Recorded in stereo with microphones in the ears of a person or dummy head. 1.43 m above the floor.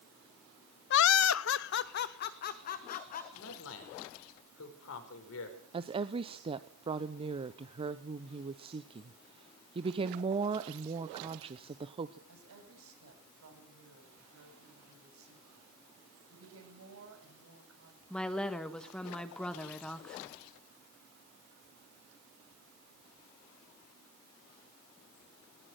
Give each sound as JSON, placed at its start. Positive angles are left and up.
{"t": 0.9, "sound": "laughter", "side_deg": 55, "distance_m": 0.5}
{"t": 3.3, "sound": "a man speaking", "side_deg": 80, "distance_m": 5.0}
{"t": 5.7, "sound": "a woman speaking", "side_deg": -20, "distance_m": 0.7}
{"t": 12.3, "sound": "a woman speaking", "side_deg": -90, "distance_m": 8.5}
{"t": 18.1, "sound": "a woman speaking", "side_deg": 10, "distance_m": 1.3}